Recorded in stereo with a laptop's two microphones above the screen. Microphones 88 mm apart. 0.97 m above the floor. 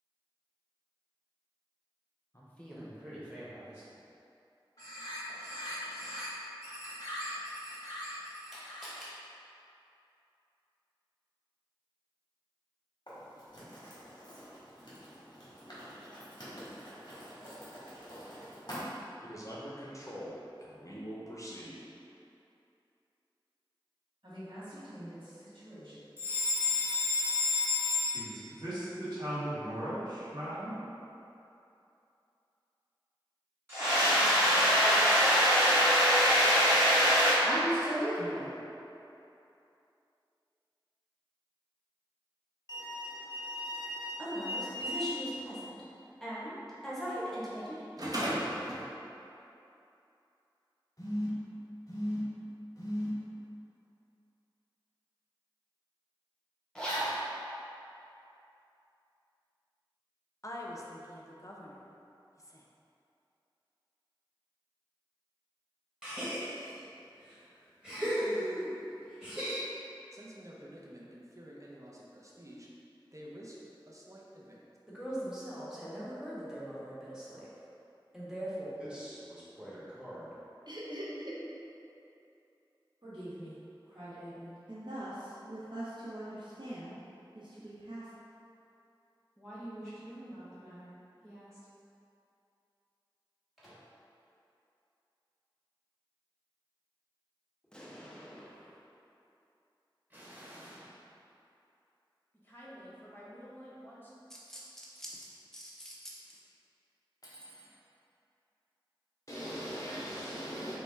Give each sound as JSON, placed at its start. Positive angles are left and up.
{"t": 2.3, "sound": "a man speaking", "side_deg": 35, "distance_m": 0.5}
{"t": 4.8, "sound": "a bird", "side_deg": 45, "distance_m": 1.7}
{"t": 8.5, "sound": "a camera shutter", "side_deg": -5, "distance_m": 0.7}
{"t": 13.1, "sound": "writing", "side_deg": 50, "distance_m": 1.5}
{"t": 19.2, "sound": "a man speaking", "side_deg": 40, "distance_m": 0.6}
{"t": 24.2, "sound": "a woman speaking", "side_deg": -70, "distance_m": 1.9}
{"t": 26.2, "sound": "a fire alarm", "side_deg": -25, "distance_m": 1.2}
{"t": 28.1, "sound": "a man speaking", "side_deg": -55, "distance_m": 1.2}
{"t": 33.7, "sound": "a scream", "side_deg": -25, "distance_m": 1.8}
{"t": 37.4, "sound": "a woman speaking", "side_deg": 15, "distance_m": 1.0}
{"t": 42.7, "sound": "a violin", "side_deg": 50, "distance_m": 0.8}
{"t": 44.2, "sound": "a woman speaking", "side_deg": 5, "distance_m": 0.8}
{"t": 48.0, "sound": "a rattle", "side_deg": -45, "distance_m": 0.8}
{"t": 51.0, "sound": "a phone buzzing", "side_deg": 40, "distance_m": 0.8}
{"t": 56.8, "sound": "a zipper", "side_deg": 10, "distance_m": 0.7}
{"t": 60.4, "sound": "a woman speaking", "side_deg": 40, "distance_m": 0.6}
{"t": 66.0, "sound": "a gasp", "side_deg": -10, "distance_m": 0.8}
{"t": 70.1, "sound": "a man speaking", "side_deg": -35, "distance_m": 0.6}
{"t": 74.9, "sound": "a woman speaking", "side_deg": -5, "distance_m": 1.2}
{"t": 78.8, "sound": "a man speaking", "side_deg": -10, "distance_m": 0.7}
{"t": 80.7, "sound": "laughter", "side_deg": -55, "distance_m": 0.7}
{"t": 83.0, "sound": "a woman speaking", "side_deg": -75, "distance_m": 1.4}
{"t": 84.7, "sound": "a woman speaking", "side_deg": -65, "distance_m": 0.6}
{"t": 89.4, "sound": "a woman speaking", "side_deg": 5, "distance_m": 0.9}
{"t": 93.6, "sound": "a microwave", "side_deg": 0, "distance_m": 1.2}
{"t": 97.6, "sound": "an explosion", "side_deg": 10, "distance_m": 0.5}
{"t": 100.1, "sound": "an explosion", "side_deg": -20, "distance_m": 0.7}
{"t": 102.3, "sound": "a woman speaking", "side_deg": 25, "distance_m": 1.0}
{"t": 104.3, "sound": "a dropped coin", "side_deg": 5, "distance_m": 0.5}
{"t": 107.2, "sound": "cutlery clinking", "side_deg": 45, "distance_m": 0.6}
{"t": 109.3, "sound": "a bird", "side_deg": 35, "distance_m": 0.9}